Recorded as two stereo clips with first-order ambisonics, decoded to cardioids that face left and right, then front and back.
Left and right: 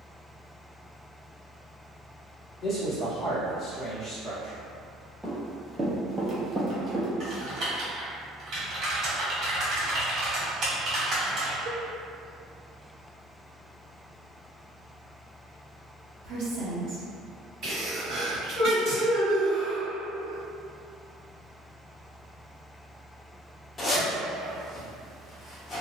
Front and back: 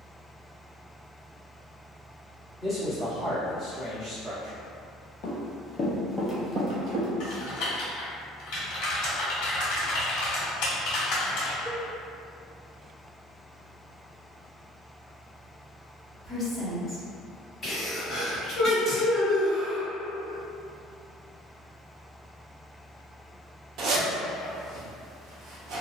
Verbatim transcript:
This was the heart of the strange structure. Percent.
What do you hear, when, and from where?
2.6 s a man speaking: 50° left, 1.2 m
5.2 s running footsteps: straight ahead, 0.9 m; by 7.1 s 165° right, 1.0 m
7.2 s typing on a keyboard: 40° right, 1.2 m
11.7 s a cowbell: 90° right, 1.7 m
16.2 s a woman speaking: 85° right, 1.0 m
17.6 s a sneeze: 75° right, 1.8 m
23.8 s a zipper: 155° left, 0.7 m